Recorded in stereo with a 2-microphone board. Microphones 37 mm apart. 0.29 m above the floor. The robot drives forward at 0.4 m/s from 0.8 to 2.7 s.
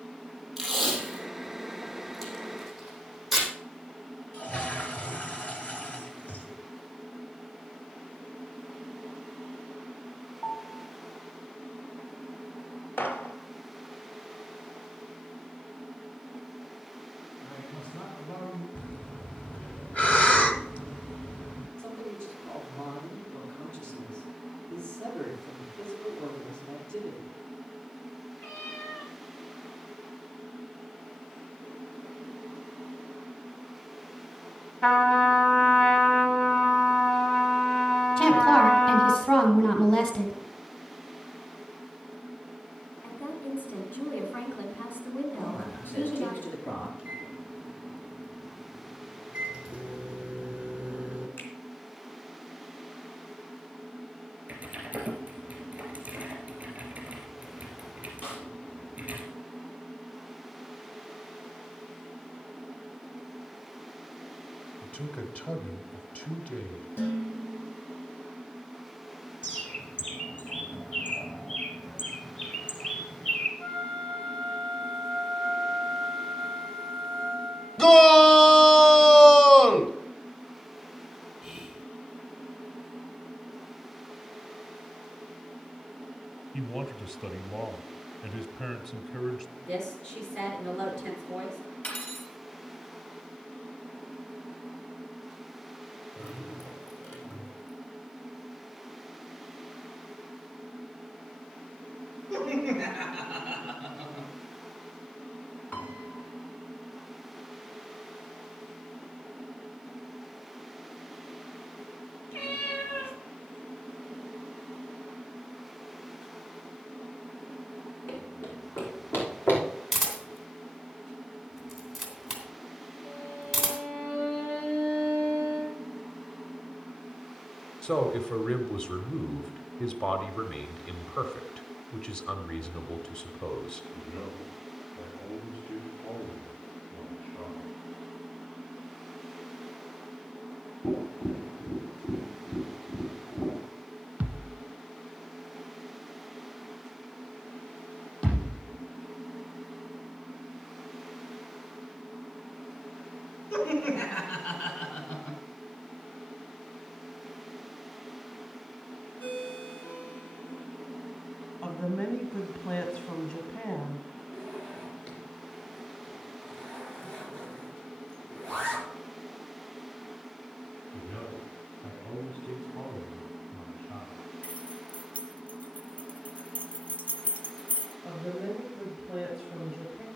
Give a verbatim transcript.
Champ Clark and his throng were not molested. At that instant, Julia Franklin passed the window. Susan got to the crowd. It took a tugging of two days. Goal! He wanted to study law, and his parents encouraged this, she said in a low, tense voice. So, if a rib was removed, his body remained imperfect, which is unreasonable to suppose. No, I always do always Of the many good plants from Japan, no, I always do follow my shop. Of the many good plants from Japan.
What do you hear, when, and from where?
0.6 s tape being pulled: 10° right (ahead or behind), 3 m; by 3.5 s 5° right (ahead or behind), 3.5 m
4.3 s a toilet flushing: 45° left (ahead or behind), 2 m
10.4 s a piano: 55° left (ahead or behind), 4.5 m
13.0 s a gunshot: 75° left (ahead or behind), 1.2 m
17.4 s a man speaking: 40° left (ahead or behind), 1.9 m
18.8 s breathing: 45° left (ahead or behind), 1.2 m
21.8 s a man speaking: 25° left (ahead or behind), 7.5 m
28.4 s a cat meowing: 80° left, 5 m
34.8 s a trumpet: 25° left (ahead or behind), 1.2 m
38.2 s a woman speaking: 40° left (ahead or behind), 2.5 m
43.0 s a woman speaking: 65° left (ahead or behind), 2.5 m
45.4 s a man speaking: 65° left (ahead or behind), 5 m
47.0 s a microwave: 20° right (ahead or behind), 3.5 m
51.4 s a finger snap: 70° left (ahead or behind), 3 m
54.5 s typing on a keyboard: 40° right (ahead or behind), 3 m
58.2 s a snare drum: 80° left, 6 m
64.8 s a man speaking: 40° left (ahead or behind), 1.5 m
67.0 s dishes clattering: 75° left (ahead or behind), 7 m
69.4 s a bird: 55° left (ahead or behind), 2.5 m
73.6 s a flute: 35° left (ahead or behind), 3 m
77.8 s a shout: 25° left (ahead or behind), 1.2 m
81.4 s whispering: 10° right (ahead or behind), 1.0 m
86.5 s a man speaking: 10° left (ahead or behind), 0.9 m
89.6 s a woman speaking: 10° left (ahead or behind), 5.5 m
91.8 s cutlery clinking: 55° left (ahead or behind), 4 m
96.2 s dripping: 80° left, 6 m
102.3 s laughter: 5° left (ahead or behind), 5.5 m
105.7 s a piano: 55° left (ahead or behind), 1.6 m
112.3 s a cat meowing: 80° left, 3.5 m
118.1 s running footsteps: 85° left, 5.5 m; by 119.6 s 75° left (ahead or behind), 6 m
119.9 s a camera shutter: 5° right (ahead or behind), 3 m
123.0 s a violin: 35° left (ahead or behind), 6 m
127.8 s a man speaking: 20° left (ahead or behind), 0.9 m
133.9 s a man speaking: 60° left (ahead or behind), 5.5 m
140.8 s tapping: 55° left (ahead or behind), 2.5 m
144.2 s a thud: 40° right (ahead or behind), 1.3 m
148.2 s a thud: 15° left (ahead or behind), 5 m
153.5 s laughter: 60° left (ahead or behind), 4.5 m
159.2 s a ringtone: 80° left, 3 m
161.6 s a woman speaking: 40° left (ahead or behind), 2 m
164.3 s a zipper: 20° left (ahead or behind), 4 m
170.9 s a man speaking: 55° left (ahead or behind), 2.5 m
174.4 s keys jangling: 45° left (ahead or behind), 1.0 m
178.0 s a woman speaking: 15° right (ahead or behind), 6.5 m